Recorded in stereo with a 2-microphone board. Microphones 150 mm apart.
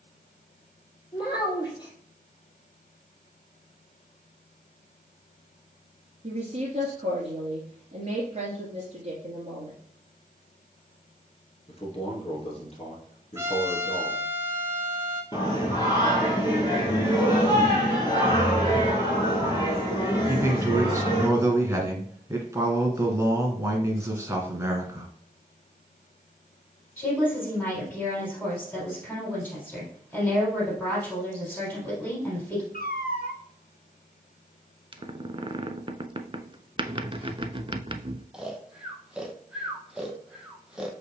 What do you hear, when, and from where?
1.1 s a child speaking: 30° left (ahead or behind), 2.5 m
6.2 s a woman speaking: 45° right (ahead or behind), 2 m
11.7 s a man speaking: 45° left (ahead or behind), 2 m
13.3 s a trumpet: 15° right (ahead or behind), 1.1 m
15.3 s singing: 30° left (ahead or behind), 2.0 m
20.3 s a man speaking: 20° right (ahead or behind), 1.4 m
27.0 s a woman speaking: 10° left (ahead or behind), 3 m
32.7 s a cat meowing: 90° left, 1.7 m
34.9 s a squeak: 35° right (ahead or behind), 0.5 m
38.3 s snoring: 5° right (ahead or behind), 0.9 m